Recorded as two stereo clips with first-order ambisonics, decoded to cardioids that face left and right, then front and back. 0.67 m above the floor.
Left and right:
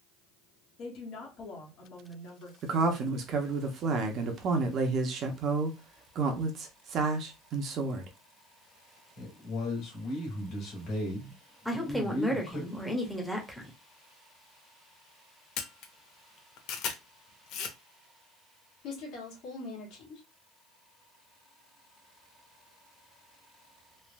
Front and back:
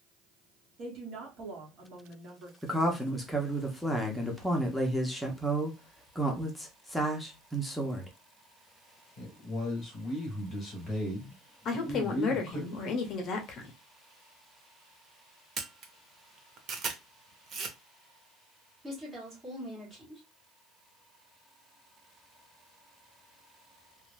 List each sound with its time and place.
0.8 s a woman speaking: 135° left, 1.0 m
2.6 s a woman speaking: 85° right, 0.6 m
9.2 s a man speaking: 75° left, 1.7 m
11.7 s a woman speaking: 5° left, 0.6 m
15.6 s a camera shutter: 125° left, 0.5 m
18.8 s a woman speaking: 100° left, 1.6 m